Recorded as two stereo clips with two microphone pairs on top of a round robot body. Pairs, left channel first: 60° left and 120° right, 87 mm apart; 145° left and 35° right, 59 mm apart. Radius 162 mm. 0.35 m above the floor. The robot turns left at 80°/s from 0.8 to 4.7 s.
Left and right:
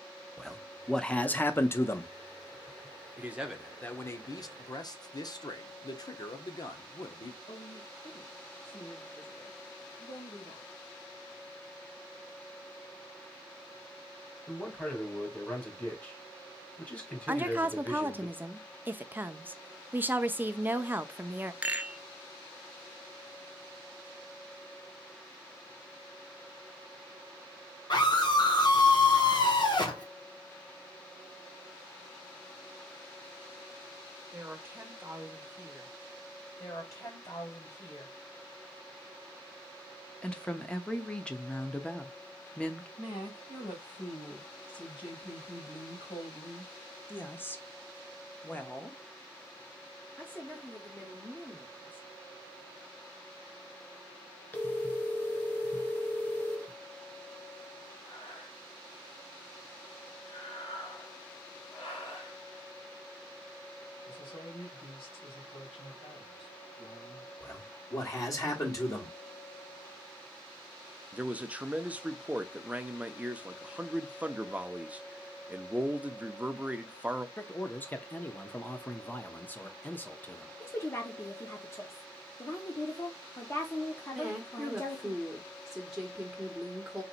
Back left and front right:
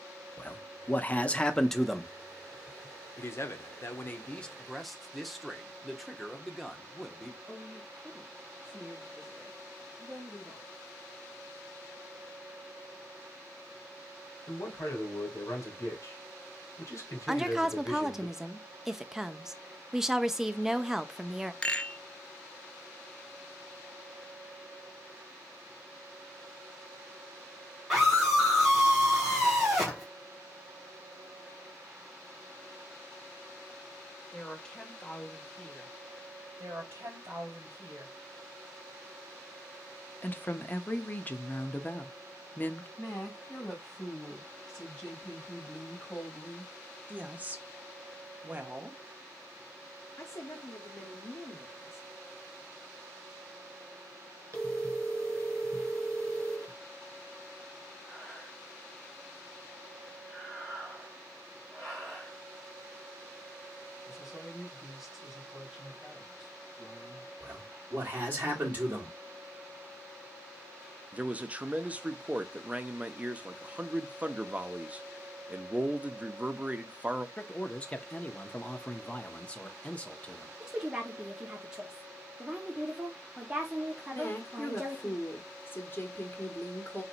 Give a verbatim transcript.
Well, what has happened to them? It is evident that when a beast breasts this string, the trigger of the gun would be... In one part of the wood there runs a ditch, which is continued under cosmopolitanism, if it comes, we shall receive no help from the earth. There are ten thousand here. There are ten thousand here. And from every region round about, men... Mac, you're a fool, said J P Blue coldly. Yes. Well? I said nothing of the many millions. The Society of Beasts is a collection of atoms. Well, what has happened to them? There was a tremendous report that rang in my ears like a hundred thunder volleys, and rolled and reverberated far... Strict orders kept anyone from offering violence or insult to them. Which would you rather be if you had the choice? Divinely beautiful, or dazzlingly clever, or angelic? You're a fool, said J. Pinkney Bloom coldly.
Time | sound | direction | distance
0.4 | a man speaking | 140° left | 0.9 m
3.2 | a man speaking | straight behind | 1.1 m
7.5 | a woman speaking | 50° left | 2.5 m
14.5 | a man speaking | 125° left | 2.5 m
17.3 | a woman speaking | 100° right | 0.8 m
21.6 | a rattle | 170° right | 0.7 m
27.9 | a scream | 50° left | 1.8 m
34.3 | a woman speaking | 155° right | 1.5 m
36.6 | a woman speaking | 10° left | 2.5 m
40.2 | a woman speaking | 125° left | 0.9 m
43.0 | a woman speaking | 75° left | 3.5 m
47.1 | a woman speaking | 5° left | 1.1 m
50.2 | a woman speaking | 125° left | 1.3 m
54.5 | a phone ringing | 5° right | 3 m
58.0 | breathing | 60° left | 3.5 m
64.1 | a man speaking | 60° left | 3.5 m
67.4 | a man speaking | 15° left | 2.5 m
71.1 | a man speaking | 65° right | 0.9 m
77.4 | a man speaking | 100° left | 0.9 m
80.6 | a woman speaking | 30° left | 1.3 m
84.1 | a woman speaking | 155° left | 1.4 m